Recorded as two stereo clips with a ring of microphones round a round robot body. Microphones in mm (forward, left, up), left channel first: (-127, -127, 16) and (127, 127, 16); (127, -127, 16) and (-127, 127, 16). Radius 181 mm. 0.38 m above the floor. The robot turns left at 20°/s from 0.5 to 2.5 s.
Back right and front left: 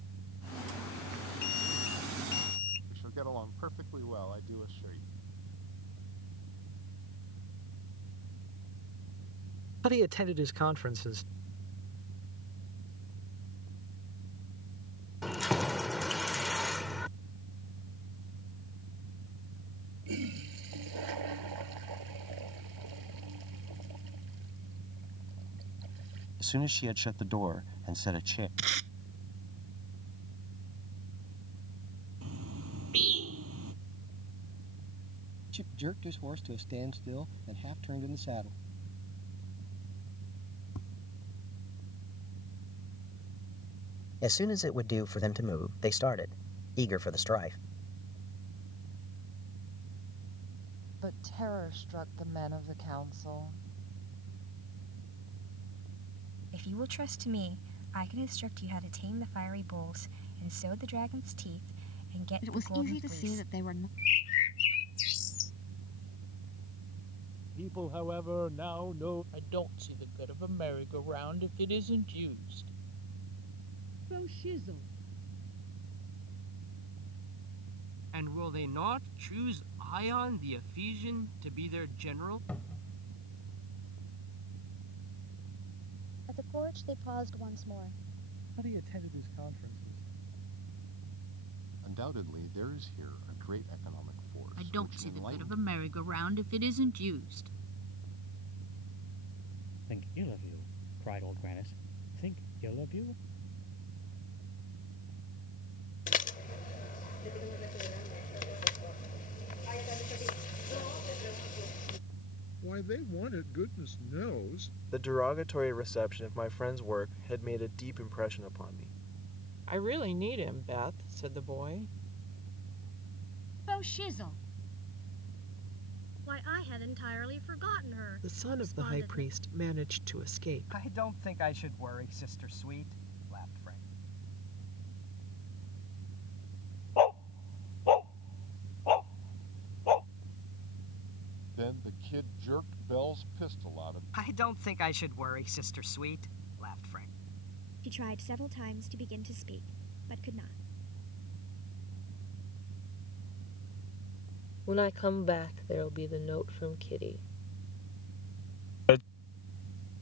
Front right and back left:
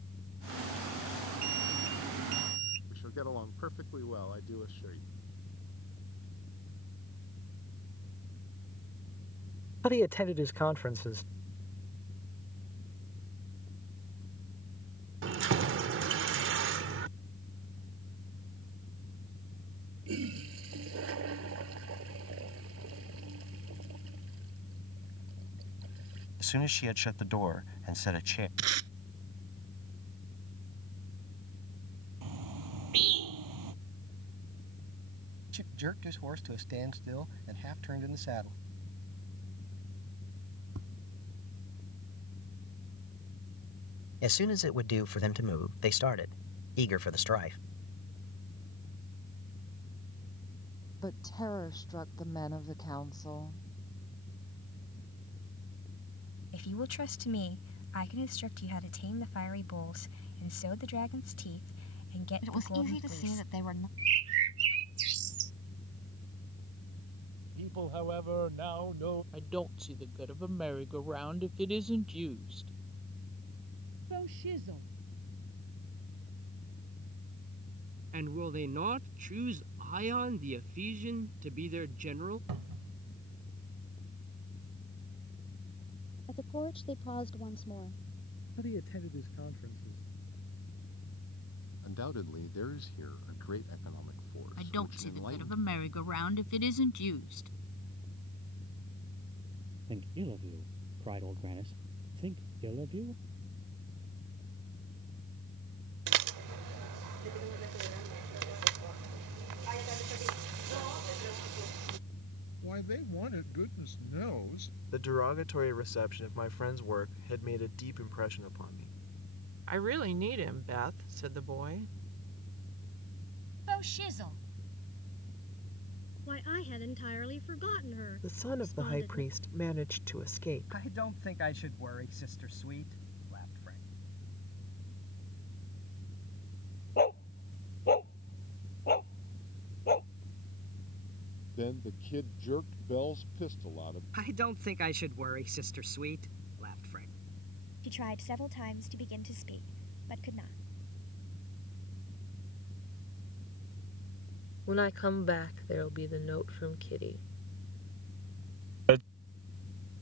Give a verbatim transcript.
We shall get along perfectly well, I do assure you. But he attended his conferences. As soon as she had shut the door and set a chair... Chip jerked his horse to a standstill and half turned in the saddle. As soon as it would do for them to move, they started, eager for the strife. But terror struck the men of the council. If you will trust to me, I can instruct you how to tame the fiery bulls and sow the dragon's teeth and get the golden fleece. It was easy to see that they were not... People, however, now know I don't see the good of a merry-go-round if it isn't used. So shizzle. And will they not choose Ion the Ephesian to be their general? At the porch they paused once more. How he attended his conferences. Undoubtedly, there is here a great economic force. I don't see the good of a merry-go-round if it isn't used. Think ill of you, cried old Grannis. Think ill of you? Why, they want it, goodness knows. The derogatory reception of my friend's work had made a deep impression upon me. I really need him, Beth, said the boy. Bo shizzle. Why, I had entirely forgotten her. The son of the high priest managed to escape. I don't think I should worry, Sister Sweet, laughed Frank. Then the kid jerked Belle's pistol out of... I don't think I should worry, Sister Sweet, laughed Frank. He tried several times to begin to speak, but could not. When I come back, there'll be the note from Kitty.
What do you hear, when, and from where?
1.4 s an alarm: straight behind; by 2.8 s 160° left
2.9 s a man speaking: 5° left
9.8 s a man speaking: 35° left
15.2 s keys jangling: 135° left
20.1 s a toilet flushing: 80° left
26.4 s a man speaking: 30° right
28.6 s tape being pulled: 85° left
32.2 s a bird: 100° left
35.5 s a man speaking: 115° left
40.8 s tapping: 175° right
44.2 s a man speaking: 55° right
51.0 s a woman speaking: 35° left
56.5 s a woman speaking: straight ahead
62.4 s a woman speaking: 70° right
64.0 s a bird: straight behind
67.6 s a man speaking: 130° left
69.3 s a woman speaking: 45° left
74.1 s a woman speaking: 100° left
78.1 s a man speaking: 65° left
82.5 s a cupboard door: 140° left
86.3 s a woman speaking: 30° left
88.6 s a man speaking: 10° left
91.8 s a man speaking: 5° left
94.6 s a woman speaking: 5° right
99.9 s a man speaking: 150° right
106.1 s dishes clattering: 160° left
112.6 s a man speaking: 80° right
114.9 s a man speaking: 50° right
119.7 s a woman speaking: 110° left
123.7 s a woman speaking: 140° left
126.3 s a woman speaking: 25° left
128.2 s a woman speaking: 35° left
130.7 s a man speaking: 100° right
137.0 s a dog barking: 110° right
141.6 s a man speaking: 25° left
144.1 s a man speaking: 160° right
147.8 s a woman speaking: 10° right
154.7 s a woman speaking: 75° right
158.9 s hammering: 175° right